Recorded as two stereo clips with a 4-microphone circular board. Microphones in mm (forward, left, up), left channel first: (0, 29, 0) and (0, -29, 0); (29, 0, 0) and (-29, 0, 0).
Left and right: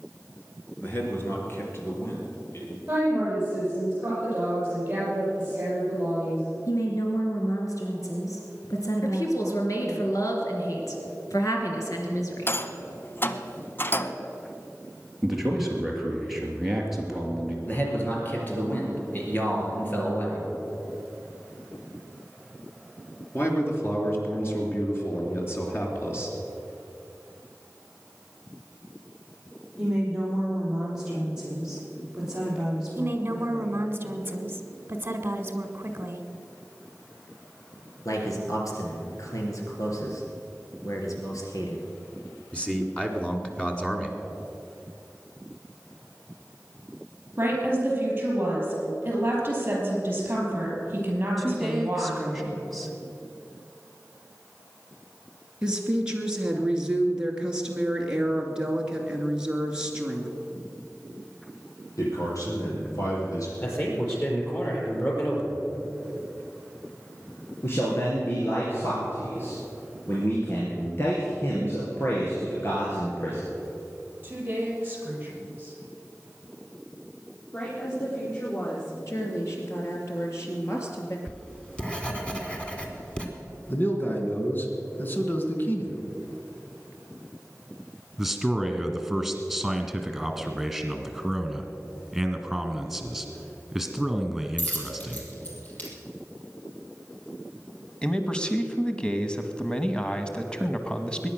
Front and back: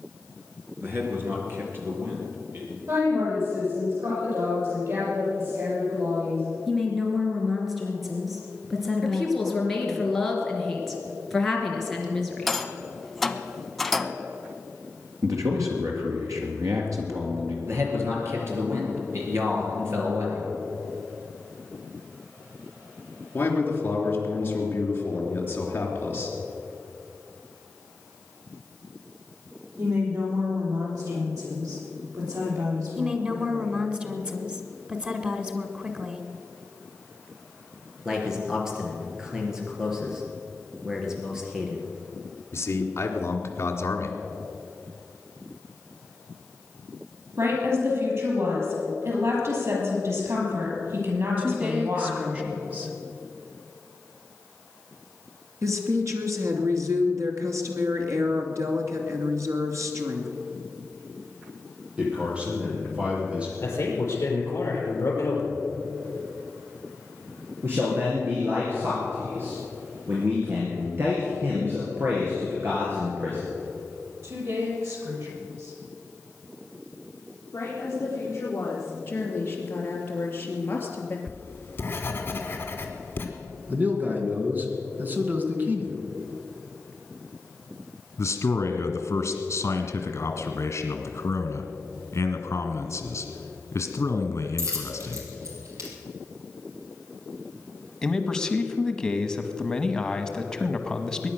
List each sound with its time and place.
0.8 s a man speaking: 140° left, 3 m; by 2.8 s 130° left, 5.5 m
2.9 s a woman speaking: 160° right, 7.5 m
6.7 s a woman speaking: 90° left, 2.5 m
9.0 s a woman speaking: 85° left, 3 m
12.5 s a rattle: 85° left, 0.8 m
15.2 s a man speaking: 175° right, 3 m
17.7 s a man speaking: 145° left, 4 m
23.3 s a man speaking: 50° left, 3.5 m
29.8 s a woman speaking: 170° right, 7 m
33.0 s a woman speaking: 125° right, 1.7 m
38.0 s a man speaking: 100° left, 3.5 m
42.5 s a man speaking: 20° left, 1.6 m
47.4 s a woman speaking: 150° right, 5.5 m
51.4 s a woman speaking: 175° right, 1.7 m
55.6 s a woman speaking: 165° right, 2 m
62.0 s a man speaking: 110° left, 5.5 m
63.6 s a man speaking: 40° left, 6 m
67.6 s a man speaking: 135° left, 3.5 m
74.2 s a woman speaking: 150° right, 4.5 m
77.5 s a woman speaking: 45° left, 4.5 m
79.1 s a woman speaking: 55° left, 3.5 m
81.3 s writing: 25° left, 2 m
83.7 s a man speaking: 130° left, 2.5 m
88.2 s a man speaking: 5° right, 1.7 m
94.6 s a dropped coin: 150° left, 3 m
98.0 s a man speaking: 55° left, 1.0 m